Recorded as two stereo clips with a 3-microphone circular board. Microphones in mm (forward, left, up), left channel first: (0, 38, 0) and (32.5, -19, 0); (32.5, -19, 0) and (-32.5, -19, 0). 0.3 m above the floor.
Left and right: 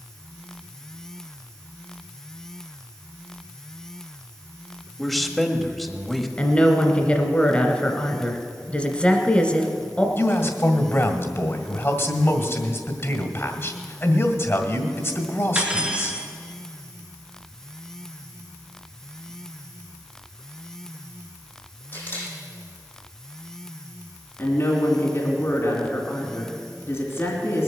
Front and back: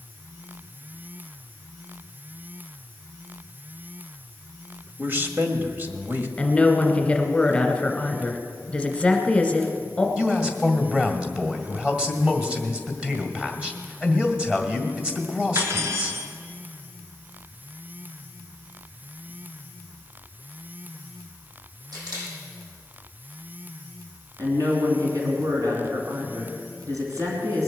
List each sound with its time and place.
5.0 s a man speaking: 155° right, 1.3 m
6.4 s a woman speaking: 70° left, 1.5 m
10.2 s a man speaking: 110° left, 1.8 m
15.6 s cutlery clinking: 130° right, 2.5 m
21.9 s a camera shutter: straight behind, 7.5 m
24.4 s a woman speaking: 160° left, 2.5 m